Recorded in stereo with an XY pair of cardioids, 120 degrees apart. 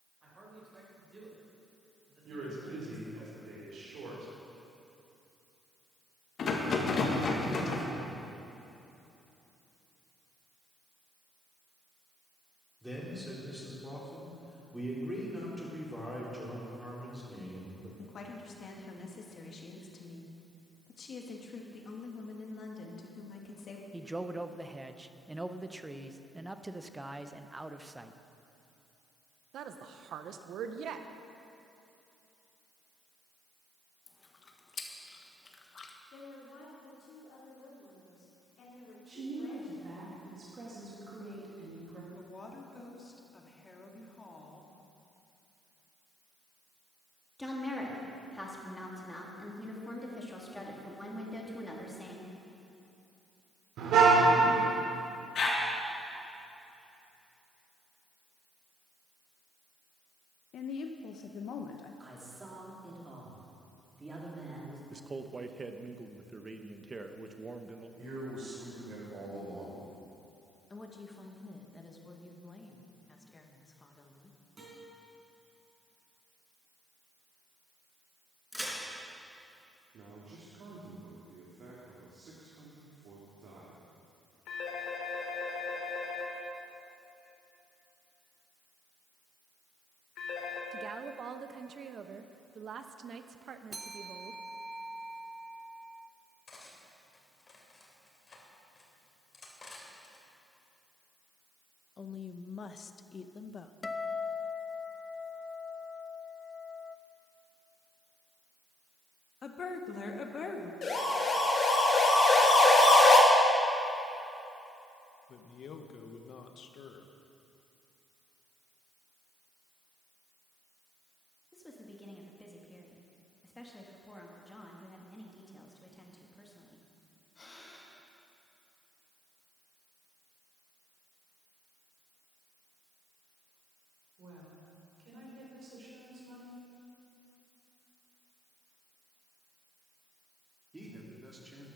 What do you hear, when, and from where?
0.2 s a man speaking: 30° right, 5 m
2.2 s a man speaking: 60° right, 4.5 m
6.4 s a rattle: 45° left, 1.9 m
12.8 s a man speaking: straight ahead, 4 m
18.0 s a woman speaking: 45° left, 2 m
23.9 s a man speaking: 10° right, 0.8 m
29.5 s a woman speaking: 65° right, 0.8 m
34.1 s chewing: 35° left, 1.4 m
36.1 s a woman speaking: 60° left, 3 m
39.1 s a woman speaking: 40° right, 2.5 m
42.1 s a woman speaking: 25° left, 2 m
47.4 s a woman speaking: 10° left, 2.5 m
53.8 s a car horn: 70° right, 2 m
55.4 s a dog barking: 50° left, 3.5 m
60.5 s a woman speaking: 55° left, 0.7 m
62.0 s a man speaking: 20° right, 3.5 m
64.9 s a man speaking: 20° right, 1.0 m
68.0 s a man speaking: 65° right, 5.5 m
70.7 s a woman speaking: 25° left, 1.7 m
74.6 s a guitar: 35° right, 5 m
78.5 s a crack: straight ahead, 4 m
79.9 s a man speaking: 55° right, 2.5 m
84.5 s a phone ringing: 70° left, 3 m
90.7 s a woman speaking: 45° right, 0.9 m
93.7 s a bell: 20° right, 0.9 m
96.5 s cutlery clinking: 30° left, 2.5 m
102.0 s a woman speaking: 35° left, 0.8 m
103.8 s a guitar: 15° left, 0.6 m
109.4 s a woman speaking: 40° left, 1.4 m
110.8 s a siren: 45° left, 3 m
115.3 s a man speaking: 50° left, 1.2 m
121.5 s a woman speaking: 10° left, 1.6 m
127.3 s breathing: 30° left, 3.5 m
134.2 s a woman speaking: 60° right, 4.5 m
140.7 s a man speaking: 15° right, 2.5 m